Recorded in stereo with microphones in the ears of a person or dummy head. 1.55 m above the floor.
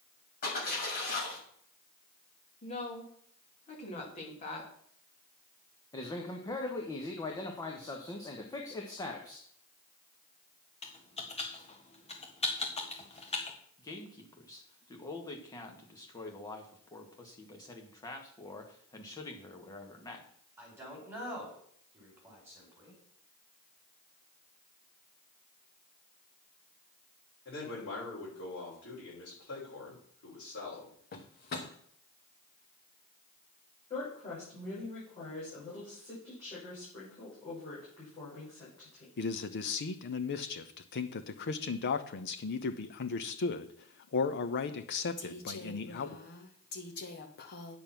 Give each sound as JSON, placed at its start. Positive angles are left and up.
{"t": 0.4, "sound": "a splash", "side_deg": 45, "distance_m": 7.5}
{"t": 2.6, "sound": "a woman speaking", "side_deg": 35, "distance_m": 2.5}
{"t": 5.9, "sound": "a man speaking", "side_deg": 20, "distance_m": 1.3}
{"t": 10.8, "sound": "typing on a keyboard", "side_deg": 30, "distance_m": 1.5}
{"t": 13.8, "sound": "a man speaking", "side_deg": 20, "distance_m": 1.9}
{"t": 20.6, "sound": "a man speaking", "side_deg": -10, "distance_m": 5.0}
{"t": 27.4, "sound": "a man speaking", "side_deg": 60, "distance_m": 6.0}
{"t": 31.1, "sound": "a drawer", "side_deg": 40, "distance_m": 1.0}
{"t": 33.9, "sound": "a woman speaking", "side_deg": 25, "distance_m": 5.5}
{"t": 39.2, "sound": "a man speaking", "side_deg": 50, "distance_m": 0.9}
{"t": 45.2, "sound": "a woman speaking", "side_deg": 50, "distance_m": 1.7}